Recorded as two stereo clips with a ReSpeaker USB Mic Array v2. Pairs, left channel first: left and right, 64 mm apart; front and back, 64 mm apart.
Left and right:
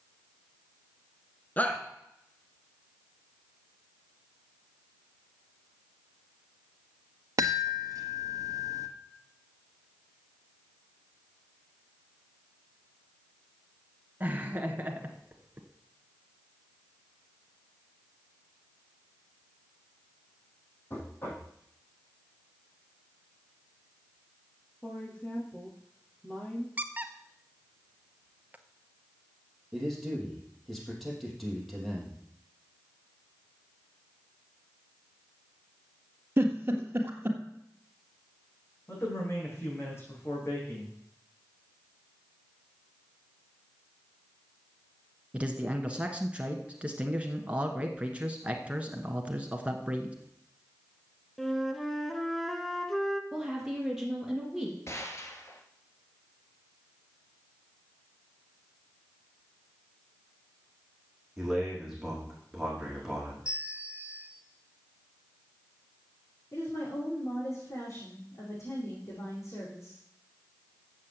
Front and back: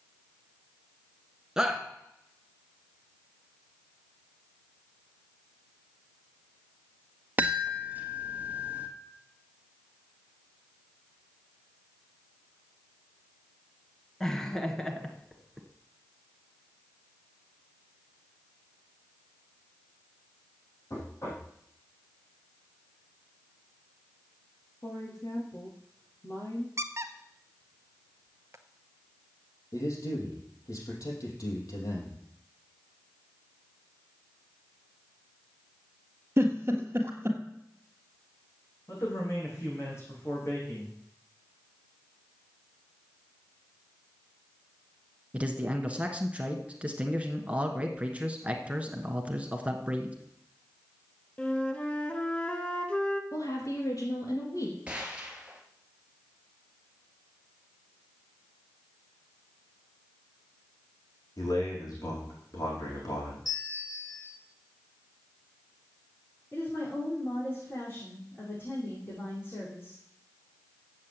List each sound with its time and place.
1.6 s a shout: 110° left, 1.6 m
7.4 s a chime: 115° right, 1.2 m
14.2 s laughter: 75° right, 1.4 m
20.9 s knocking: 40° left, 4.5 m
24.8 s a woman speaking: 30° left, 2.5 m
26.8 s a squeak: 150° right, 0.7 m
29.7 s a man speaking: straight ahead, 4 m
36.4 s a giggle: 135° right, 1.5 m
38.9 s a man speaking: 45° left, 7 m
45.3 s a man speaking: 135° right, 1.2 m
51.4 s a flute: 10° left, 0.9 m
53.3 s a woman speaking: 5° right, 3.5 m
54.9 s a gunshot: 110° left, 1.6 m
61.4 s a man speaking: 5° right, 5.5 m
63.5 s a bell: 15° right, 6 m
66.5 s a woman speaking: 50° left, 7 m